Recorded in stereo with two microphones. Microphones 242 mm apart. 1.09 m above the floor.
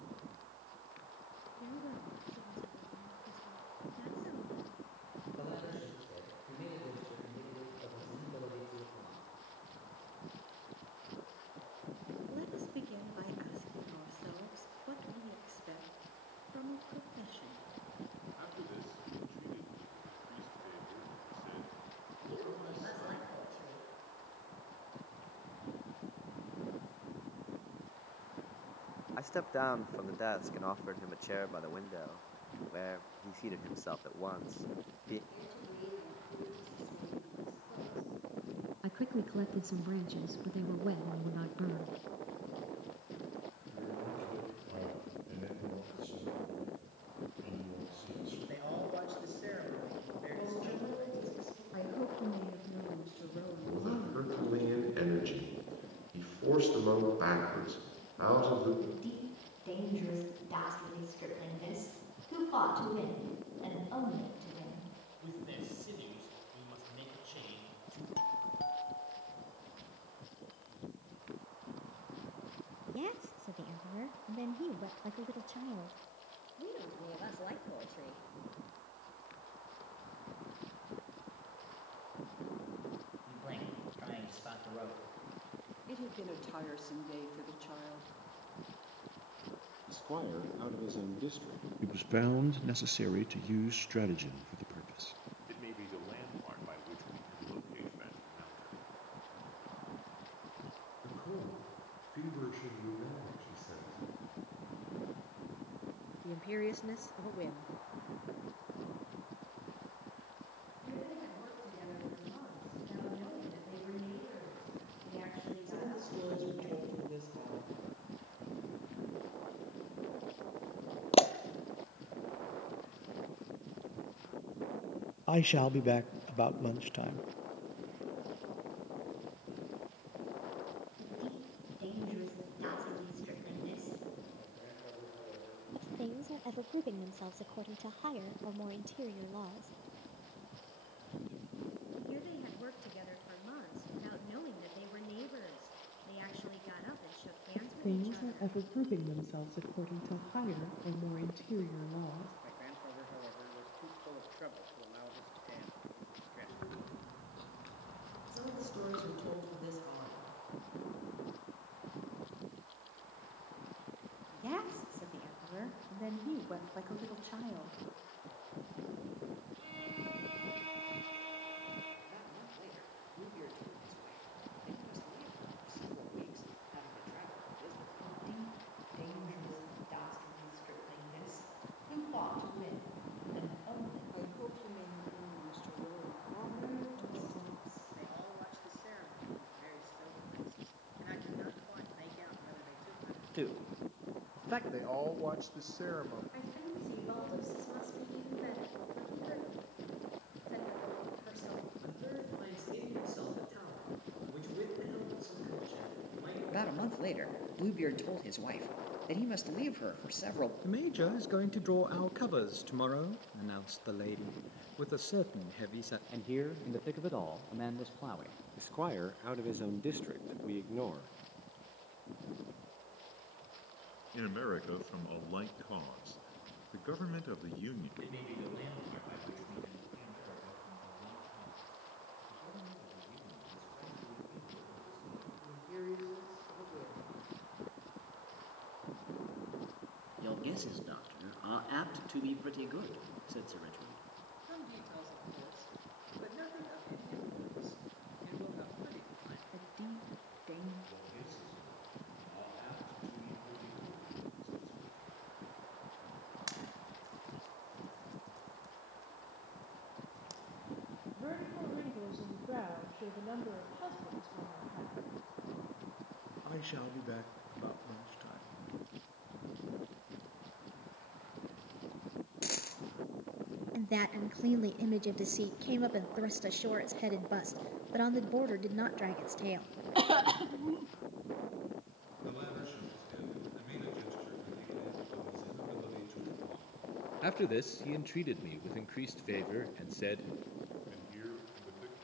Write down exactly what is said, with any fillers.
Kalanlar iniziale, primele dodici candidates aparțin coaliției Flamand. Let us begin by asking ourselves what we expect from a profession. After this, entreated with increased favor, he said, "Give me my portrait." I stepped down from the desk and offered him a chair by the window, where he seated himself at once. Be- I quickly collected some branches, but they were wet and would not burn. You're going to look at Clara and everyone else is around you, and you won't see the screen. They all watch the ceremony very solemnly. I hope you may have known Mister Rowan. With a Herculean energy, he forced the monk backwards out of the deep, dangerous, dastardly stripling this, who fought to win, and only to win. With their sinews, we must make a chain to... Yes, said the emperor, and then he wept like a little child. We don't any of us like poetry. He blinked, trying to spot the rope. It had been a tiresome day for the child. The squire, out of his own district. It was found necessary to use stratagem for the purpose. It may be the landmark by which we can locate Phantom Mountain. The cold, feverish and rheumatic, she says. The imperiousness of a whim. You know, they had worked together for months without knowing that they were neighbors. They actually got Some of the stories were told from this hall. I shall be back about lunchtime. A deep, dangerous, dastardly stripling this. But things are ever grouping themselves according to higher or more interior laws. Here they had worked together for months without knowing that they were neighbors. They actually got up and shook hands with each other. Things are ever grouping themselves according to higher or more interior laws. My grandfather, however, was too full of trouble to allow this tale to be stressed. Some of the stories were told from this hall. Yes, said the emperor, and then he wept like a little child. About a month later, Bluebeard told his wife that he must leave her for several weeks, having to travel for business. A deep, dangerous, dastardly stripling this, who fought to win, and only. I hope you may have known Mister Rowan. Honored distance. They all watched the ceremony with very stony faces, and I could not quite make out whether they took my... Two. The fact they all watched the ceremony. I fancy Baldos's must be even better, for he heard them. Said the rope herself. A third finds in himself a talent, which with the help of some culture might... About a month later, Bluebeard told his wife that he must leave her for several... The Major is going to draw our covers tomorrow, announced the lady, with a certain heavy set. And here, in the thick of it all, a man was plowing. The squire, out of his own district, we ignore. In America, from a like cause, the government of the Union... It may be the landmark by which we can... In America, from a like cause, the government of the Union describes the refusal of the state. The imperiousness of a whim. Your guesses, Doctor, are apt to be pretty good, said Sir Richmond. Some details, of course, but nothing of any importance, and we'll have plenty of time. A deep, dangerous... Your guesses, Doctor, are apt to be pretty good, said Sir Richmond. Vertical wrinkles in the brow show the number of husbands one will have. I shall be back about lunchtime. And that uncleanly image of deceit came up and thrust ashore its head and bust, but on the border did not drag its tail. The latter shook his head and made a gesture indicative of his inability to reply. After this, he entreated me with increased favor and said, "And here, in the thick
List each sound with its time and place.
1.6 s a woman speaking: 55° left (ahead or behind), 2.5 m
5.4 s a man speaking: 30° left (ahead or behind), 5 m
12.3 s a woman speaking: 60° right (ahead or behind), 2.5 m
18.4 s a man speaking: 75° right (ahead or behind), 3.5 m
22.2 s a woman speaking: 65° right (ahead or behind), 8 m
29.2 s a man speaking: 10° left (ahead or behind), 0.6 m
35.3 s a woman speaking: 75° left (ahead or behind), 4 m
38.8 s a woman speaking: 80° right, 1.0 m
43.7 s a man speaking: 45° right (ahead or behind), 5.5 m
48.5 s a man speaking: 50° right (ahead or behind), 5 m
50.3 s a woman speaking: 40° left (ahead or behind), 8.5 m
51.7 s a woman speaking: 60° left (ahead or behind), 2.5 m
53.7 s a man speaking: 85° right, 6 m
58.8 s a woman speaking: 25° left (ahead or behind), 9.5 m
65.2 s a man speaking: 65° right (ahead or behind), 5.5 m
68.2 s a doorbell: 60° left (ahead or behind), 0.9 m
72.8 s a woman speaking: 30° right (ahead or behind), 0.7 m
76.6 s a woman speaking: 35° left (ahead or behind), 1.9 m
83.3 s a man speaking: 5° right (ahead or behind), 7.5 m
85.9 s a woman speaking: centre (ahead or behind), 2 m
89.9 s a man speaking: 20° right (ahead or behind), 1.5 m
91.8 s a man speaking: 45° right (ahead or behind), 0.5 m
95.5 s a man speaking: 10° right (ahead or behind), 2.5 m
101.0 s a man speaking: 70° left (ahead or behind), 3 m
106.2 s a woman speaking: 45° left (ahead or behind), 0.7 m
110.8 s a woman speaking: 15° left (ahead or behind), 8.5 m
115.7 s a woman speaking: 35° right (ahead or behind), 4 m
121.1 s a pop: 25° left (ahead or behind), 0.6 m
125.3 s a man speaking: 30° left (ahead or behind), 0.5 m
131.0 s a woman speaking: 60° right (ahead or behind), 9 m
134.4 s a man speaking: 30° left (ahead or behind), 6 m
135.8 s a woman speaking: 25° right (ahead or behind), 0.6 m
142.1 s a woman speaking: 60° left (ahead or behind), 2.0 m
147.6 s a woman speaking: 40° left (ahead or behind), 1.2 m
152.4 s a man speaking: 50° right (ahead or behind), 2 m
156.5 s chewing: 60° left (ahead or behind), 1.5 m
158.3 s a woman speaking: 75° right (ahead or behind), 5.5 m
164.3 s a woman speaking: 10° right (ahead or behind), 3 m
169.6 s a violin: 25° right (ahead or behind), 2 m
172.1 s a man speaking: 35° right (ahead or behind), 4 m
178.0 s a woman speaking: 35° left (ahead or behind), 6 m
184.1 s a woman speaking: 25° left (ahead or behind), 3 m
186.5 s a woman speaking: 35° left (ahead or behind), 7.5 m
188.0 s a man speaking: 50° right (ahead or behind), 3 m
193.3 s a man speaking: 10° right (ahead or behind), 1.3 m
194.7 s a man speaking: 15° right (ahead or behind), 1.4 m
196.3 s a woman speaking: 45° left (ahead or behind), 4.5 m
201.8 s a man speaking: 60° right (ahead or behind), 4.5 m
206.5 s a man speaking: 35° left (ahead or behind), 1.4 m
210.6 s a man speaking: 65° left (ahead or behind), 0.7 m
216.1 s a man speaking: 5° left (ahead or behind), 0.9 m
218.6 s a man speaking: 10° right (ahead or behind), 0.5 m
224.1 s a man speaking: 80° left, 1.1 m
228.0 s a man speaking: 45° right (ahead or behind), 8 m
229.9 s a man speaking: 40° right (ahead or behind), 9 m
235.4 s a woman speaking: 5° right (ahead or behind), 3.5 m
240.2 s a man speaking: 70° right (ahead or behind), 2 m
244.5 s a woman speaking: 55° right (ahead or behind), 3 m
249.5 s a woman speaking: 50° right (ahead or behind), 1.8 m
250.8 s a man speaking: 45° left (ahead or behind), 8.5 m
256.5 s a pop: 15° right (ahead or behind), 1.7 m
261.2 s a woman speaking: 20° right (ahead or behind), 1.8 m
266.4 s a man speaking: 60° left (ahead or behind), 1.5 m
272.4 s a dropped coin: 40° left (ahead or behind), 0.7 m
273.8 s a woman speaking: 40° right (ahead or behind), 0.7 m
279.9 s a cough: 20° right (ahead or behind), 0.6 m
282.2 s a man speaking: 60° right (ahead or behind), 7.5 m
287.2 s a man speaking: 40° left (ahead or behind), 0.6 m
290.9 s a man speaking: centre (ahead or behind), 3.5 m